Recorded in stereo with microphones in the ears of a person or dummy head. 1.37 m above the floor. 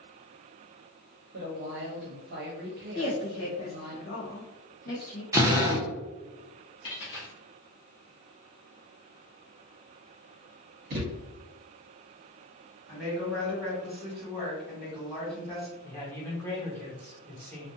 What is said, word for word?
But a wild and fiery chaos Yes, we take this time at all. Next week. I may go rather recklessly to work and make a large investment. We have even greater gifts, it seems.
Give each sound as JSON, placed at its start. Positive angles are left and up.
{"t": 1.3, "sound": "a woman speaking", "side_deg": -50, "distance_m": 0.8}
{"t": 3.0, "sound": "a woman speaking", "side_deg": 75, "distance_m": 1.0}
{"t": 5.3, "sound": "a drill", "side_deg": -15, "distance_m": 0.6}
{"t": 6.8, "sound": "a dropped coin", "side_deg": 20, "distance_m": 0.7}
{"t": 10.9, "sound": "a thud", "side_deg": -50, "distance_m": 1.0}
{"t": 12.9, "sound": "a woman speaking", "side_deg": 0, "distance_m": 1.4}
{"t": 15.8, "sound": "a man speaking", "side_deg": 10, "distance_m": 1.1}